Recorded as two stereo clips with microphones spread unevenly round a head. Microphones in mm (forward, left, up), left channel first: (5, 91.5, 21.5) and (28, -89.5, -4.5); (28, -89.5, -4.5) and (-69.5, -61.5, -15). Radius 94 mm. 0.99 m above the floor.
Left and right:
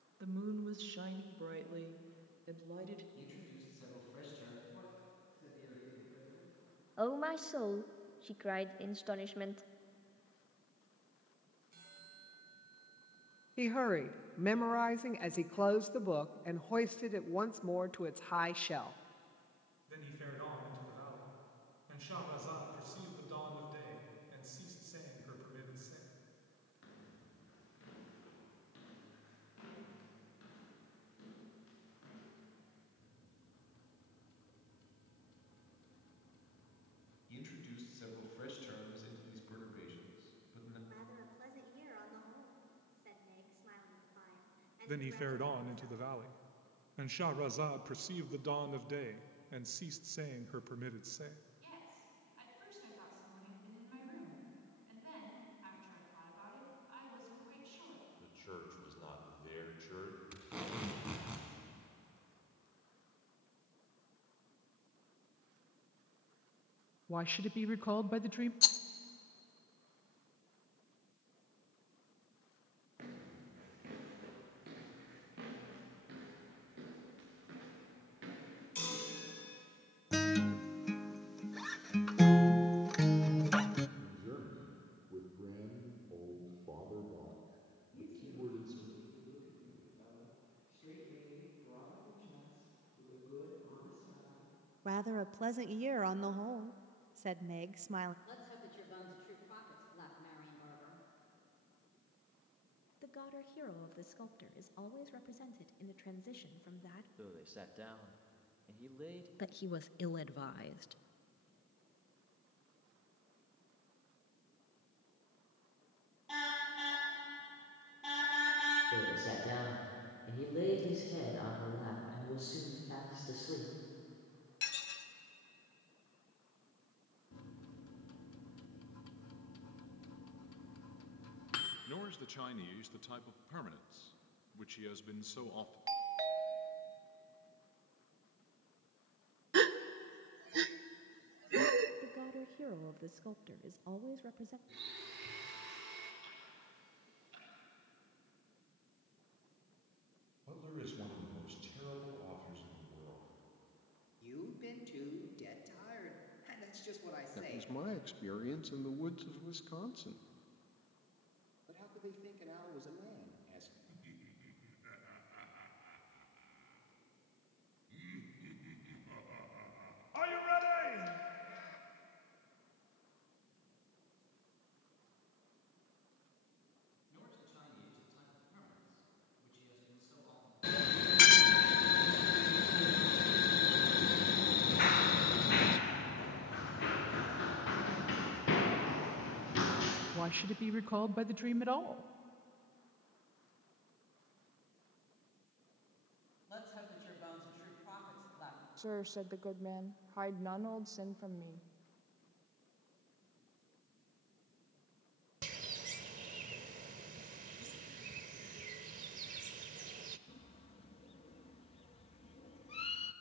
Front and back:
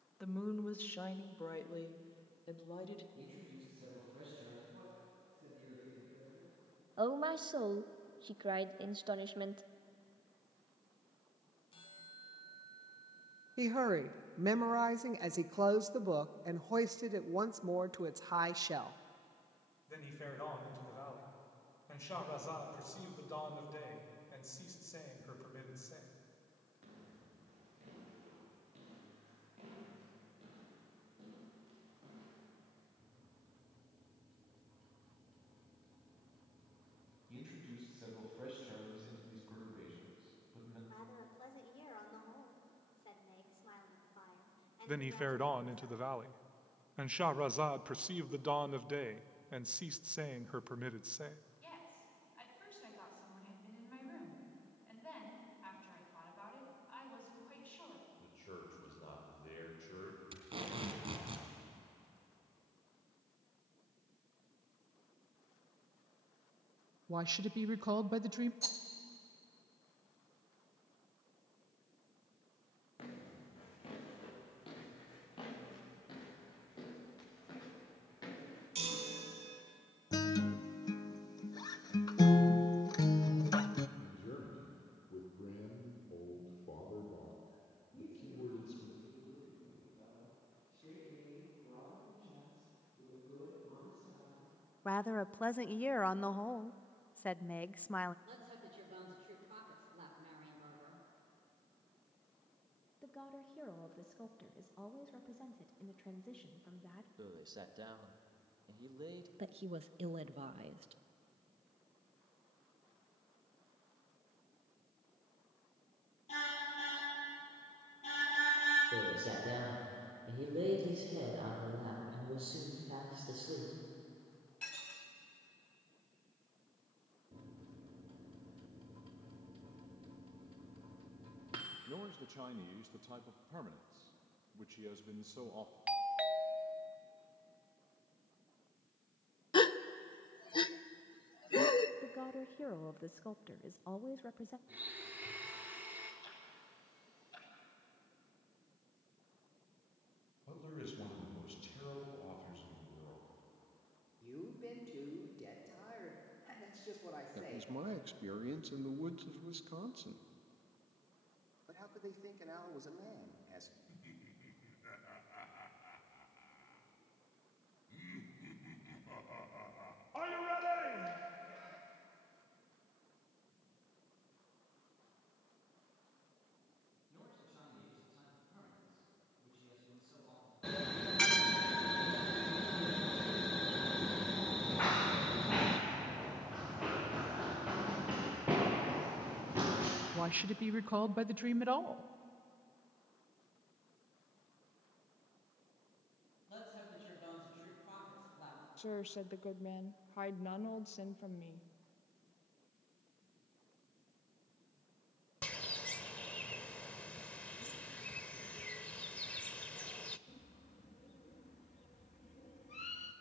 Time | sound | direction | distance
0.2 | a woman speaking | 100° right | 1.7 m
3.1 | a man speaking | 105° left | 7.5 m
4.7 | a man speaking | 145° left | 6.5 m
7.0 | a woman speaking | 165° right | 0.8 m
11.7 | a bell | 40° right | 4.5 m
13.6 | a woman speaking | 175° right | 0.6 m
19.9 | a man speaking | 75° right | 5.5 m
26.8 | footsteps | 130° left | 9.5 m
33.0 | a microwave | 75° left | 4.5 m
37.3 | a man speaking | 75° left | 5.5 m
40.9 | a woman speaking | 50° right | 3.5 m
44.9 | a man speaking | 120° right | 0.7 m
51.6 | a woman speaking | 85° right | 8 m
58.2 | a man speaking | 30° left | 4 m
60.3 | tape being pulled | 170° right | 3.5 m
67.1 | a woman speaking | 175° right | 0.6 m
68.6 | a rattle | 90° left | 0.7 m
73.0 | footsteps | 30° right | 5.5 m
78.8 | a chime | 175° left | 3 m
80.1 | a guitar | 5° right | 0.5 m
84.0 | a man speaking | 15° right | 3 m
87.9 | a woman speaking | 45° left | 10 m
94.8 | a woman speaking | 90° right | 0.6 m
98.2 | a woman speaking | 155° left | 2.5 m
103.0 | a woman speaking | 70° left | 1.0 m
107.2 | a man speaking | 160° right | 1.5 m
109.4 | a woman speaking | 135° left | 0.6 m
116.3 | a car horn | 5° left | 10 m
118.9 | a man speaking | 140° left | 4 m
124.6 | dishes clattering | 65° left | 1.2 m
127.3 | a microwave | 100° left | 1.3 m
131.9 | a man speaking | 105° left | 0.9 m
135.9 | a doorbell | 135° right | 0.7 m
139.5 | a gasp | 60° right | 0.7 m
142.0 | a woman speaking | 90° right | 0.5 m
144.7 | a blender | 120° right | 4.5 m
146.2 | ticking | 65° right | 9.5 m
150.5 | a man speaking | 25° right | 5 m
154.2 | a man speaking | 65° left | 3 m
157.3 | a man speaking | 160° left | 1.2 m
161.7 | a man speaking | 140° right | 2.5 m
163.9 | laughter | 75° right | 3 m
170.1 | a shout | 75° left | 1.4 m
177.1 | a man speaking | 75° left | 7.5 m
180.6 | a bell | 75° left | 0.6 m
184.8 | running footsteps | 60° left | 3 m
190.1 | a woman speaking | 145° right | 0.6 m
196.5 | a woman speaking | 25° left | 6 m
198.8 | a woman speaking | 15° right | 0.6 m
205.4 | a bird | 70° right | 0.8 m
210.3 | a bird | 35° left | 0.9 m